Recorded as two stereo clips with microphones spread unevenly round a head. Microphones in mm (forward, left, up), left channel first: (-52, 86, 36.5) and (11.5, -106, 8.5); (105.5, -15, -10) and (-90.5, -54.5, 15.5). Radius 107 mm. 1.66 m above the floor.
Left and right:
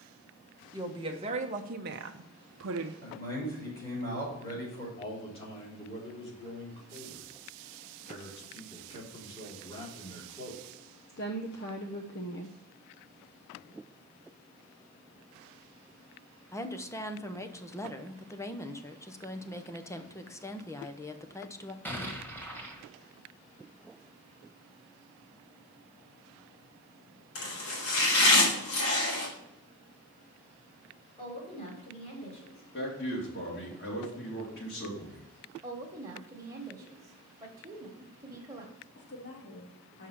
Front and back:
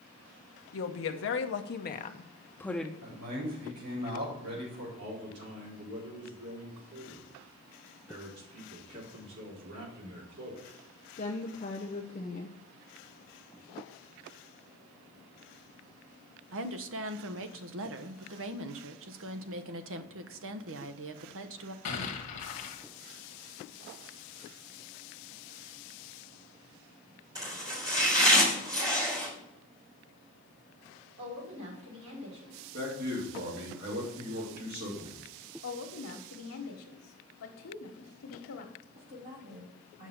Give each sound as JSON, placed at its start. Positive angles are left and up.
{"t": 0.7, "sound": "a woman speaking", "azimuth_deg": 5, "distance_m": 1.2}
{"t": 3.0, "sound": "a man speaking", "azimuth_deg": 180, "distance_m": 5.5}
{"t": 5.0, "sound": "a man speaking", "azimuth_deg": 170, "distance_m": 4.0}
{"t": 11.1, "sound": "a woman speaking", "azimuth_deg": 70, "distance_m": 0.9}
{"t": 16.5, "sound": "a woman speaking", "azimuth_deg": 180, "distance_m": 0.9}
{"t": 21.9, "sound": "an explosion", "azimuth_deg": 30, "distance_m": 1.6}
{"t": 27.4, "sound": "chopping", "azimuth_deg": 120, "distance_m": 4.0}
{"t": 31.2, "sound": "a woman speaking", "azimuth_deg": 165, "distance_m": 6.0}
{"t": 32.7, "sound": "a man speaking", "azimuth_deg": 145, "distance_m": 4.0}
{"t": 35.6, "sound": "a woman speaking", "azimuth_deg": 0, "distance_m": 1.6}
{"t": 39.0, "sound": "a woman speaking", "azimuth_deg": 145, "distance_m": 3.5}